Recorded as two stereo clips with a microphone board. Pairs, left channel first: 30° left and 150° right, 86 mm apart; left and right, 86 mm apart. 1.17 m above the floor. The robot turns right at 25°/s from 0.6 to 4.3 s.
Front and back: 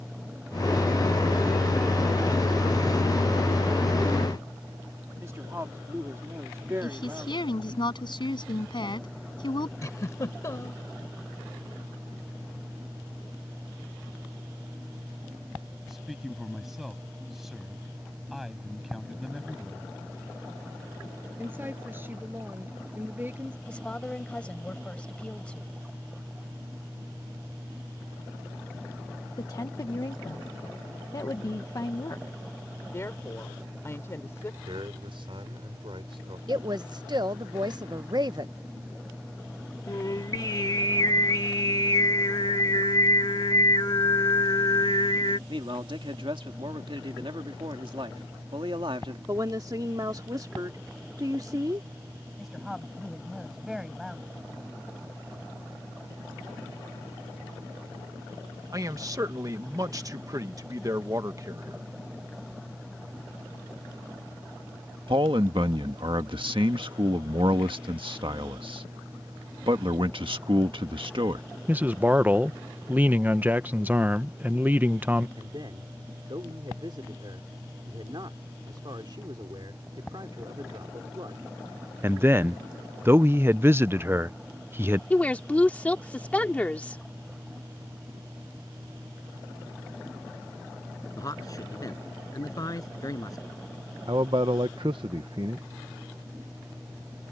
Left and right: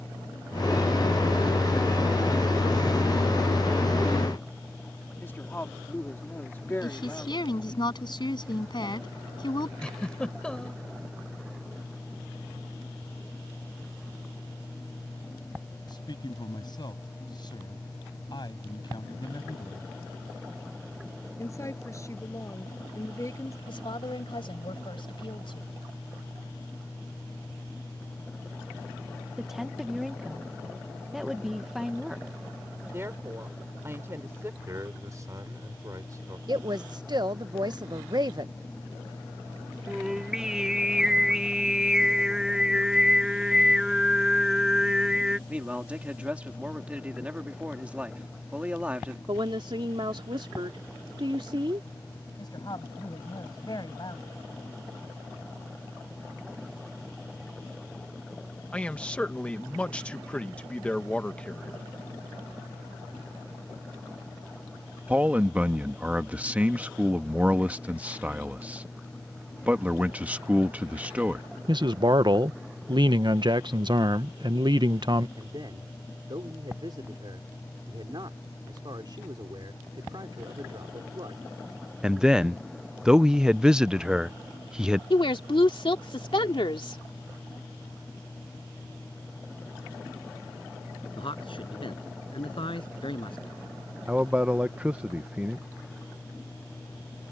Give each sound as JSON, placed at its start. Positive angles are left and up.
{"t": 5.2, "sound": "a woman speaking", "azimuth_deg": 155}
{"t": 6.8, "sound": "a woman speaking", "azimuth_deg": 60}
{"t": 9.8, "sound": "a giggle", "azimuth_deg": 20}
{"t": 15.9, "sound": "a man speaking", "azimuth_deg": 125}
{"t": 21.4, "sound": "a woman speaking", "azimuth_deg": 145}
{"t": 23.7, "sound": "a woman speaking", "azimuth_deg": 105}
{"t": 29.4, "sound": "a woman speaking", "azimuth_deg": -5}
{"t": 32.9, "sound": "a woman speaking", "azimuth_deg": -30}
{"t": 34.7, "sound": "a man speaking", "azimuth_deg": -140}
{"t": 36.5, "sound": "a woman speaking", "azimuth_deg": -120}
{"t": 39.9, "sound": "singing", "azimuth_deg": -5}
{"t": 45.5, "sound": "a man speaking", "azimuth_deg": -165}
{"t": 49.3, "sound": "a woman speaking", "azimuth_deg": -110}
{"t": 52.4, "sound": "a woman speaking", "azimuth_deg": 125}
{"t": 58.7, "sound": "a man speaking", "azimuth_deg": 165}
{"t": 65.1, "sound": "a man speaking", "azimuth_deg": -165}
{"t": 71.7, "sound": "a man speaking", "azimuth_deg": -80}
{"t": 75.4, "sound": "a man speaking", "azimuth_deg": -120}
{"t": 82.0, "sound": "a man speaking", "azimuth_deg": -160}
{"t": 85.1, "sound": "a woman speaking", "azimuth_deg": 105}
{"t": 91.2, "sound": "a man speaking", "azimuth_deg": 75}
{"t": 94.1, "sound": "a man speaking", "azimuth_deg": -165}